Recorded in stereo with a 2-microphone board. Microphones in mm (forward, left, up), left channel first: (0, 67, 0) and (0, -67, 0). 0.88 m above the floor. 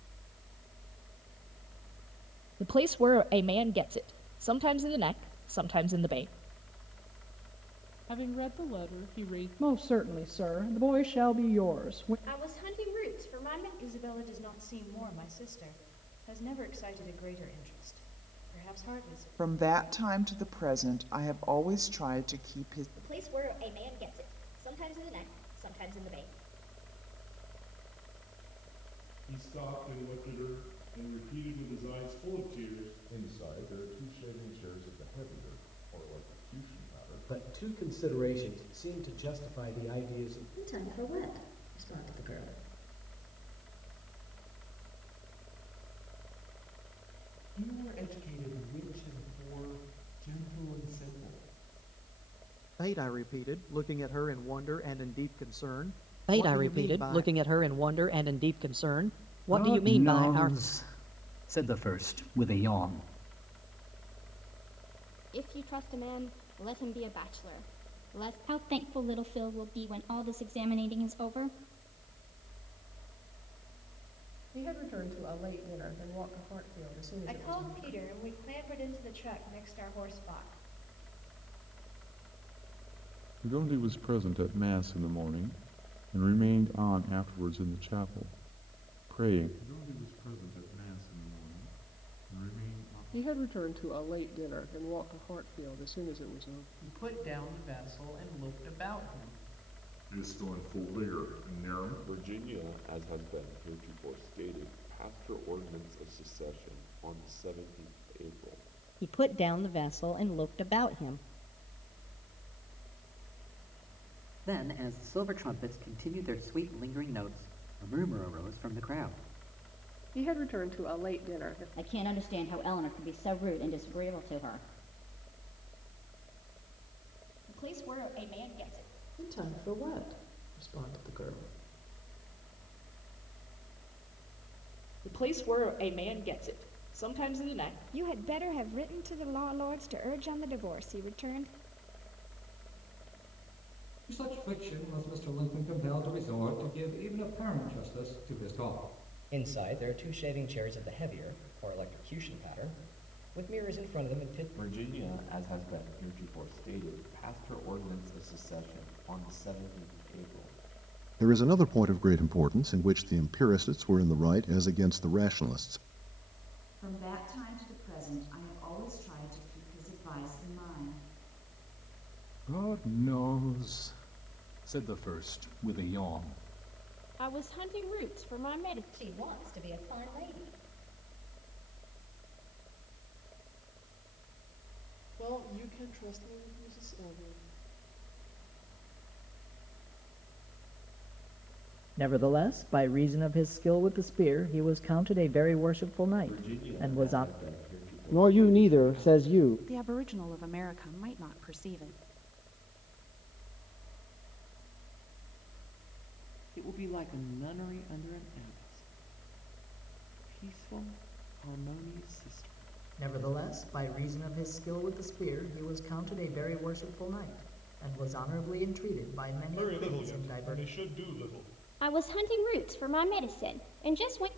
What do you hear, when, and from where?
2.6 s a woman speaking: 40° right (ahead or behind), 0.7 m
8.1 s a woman speaking: 45° left (ahead or behind), 1.6 m
9.6 s a woman speaking: 5° right (ahead or behind), 1.3 m
12.3 s a woman speaking: 80° left, 4 m
13.8 s a woman speaking: 65° left (ahead or behind), 4.5 m
19.4 s a woman speaking: 25° right (ahead or behind), 1.4 m
23.0 s a woman speaking: 65° right (ahead or behind), 4 m
29.3 s a man speaking: 65° left (ahead or behind), 8 m
33.1 s a man speaking: 40° left (ahead or behind), 4 m
37.3 s a man speaking: 25° left (ahead or behind), 3.5 m
40.6 s a woman speaking: 85° left, 9.5 m
47.6 s a woman speaking: 80° left, 6.5 m
52.8 s a man speaking: 25° left (ahead or behind), 0.7 m
56.3 s a man speaking: 40° right (ahead or behind), 0.5 m
59.5 s a man speaking: 20° left (ahead or behind), 1.6 m
65.3 s a woman speaking: 35° left (ahead or behind), 1.5 m
68.5 s a woman speaking: 50° right (ahead or behind), 1.3 m
74.5 s a woman speaking: 25° right (ahead or behind), 5.5 m
77.3 s a woman speaking: 80° left, 5 m
83.4 s a man speaking: 45° right (ahead or behind), 1.2 m
89.6 s a man speaking: 75° left (ahead or behind), 8 m
93.1 s a woman speaking: 35° left (ahead or behind), 1.4 m
96.8 s a woman speaking: 10° left (ahead or behind), 7 m
100.1 s a man speaking: 25° left (ahead or behind), 8 m
102.1 s a man speaking: 70° right (ahead or behind), 2.5 m
109.0 s a woman speaking: 50° left (ahead or behind), 0.6 m
114.5 s a man speaking: 20° right (ahead or behind), 2 m
120.2 s a woman speaking: 10° left (ahead or behind), 2 m
121.8 s a woman speaking: 50° left (ahead or behind), 1.7 m
127.5 s a woman speaking: 50° left (ahead or behind), 6.5 m
129.2 s a woman speaking: 35° left (ahead or behind), 4 m
135.1 s a woman speaking: 55° left (ahead or behind), 2.5 m
137.9 s a woman speaking: 55° right (ahead or behind), 0.9 m
144.1 s a man speaking: 50° left (ahead or behind), 9 m
149.3 s a man speaking: 65° right (ahead or behind), 4 m
154.6 s a man speaking: 65° left (ahead or behind), 6.5 m
161.2 s a man speaking: 30° right (ahead or behind), 0.6 m
166.8 s a woman speaking: 20° left (ahead or behind), 9 m
172.5 s a man speaking: 30° left (ahead or behind), 1.4 m
177.2 s a woman speaking: 45° left (ahead or behind), 1.4 m
178.9 s a woman speaking: 60° right (ahead or behind), 5.5 m
185.2 s a woman speaking: 75° left (ahead or behind), 3.5 m
192.0 s a man speaking: 15° right (ahead or behind), 0.6 m
196.3 s a man speaking: 60° left (ahead or behind), 10 m
198.1 s a man speaking: 45° left (ahead or behind), 0.6 m
199.7 s a woman speaking: 5° right (ahead or behind), 1.3 m
206.6 s a woman speaking: 65° left (ahead or behind), 1.6 m
213.0 s a man speaking: 25° left (ahead or behind), 4 m
219.6 s a man speaking: 60° left (ahead or behind), 5 m
221.8 s a woman speaking: 45° left (ahead or behind), 1.7 m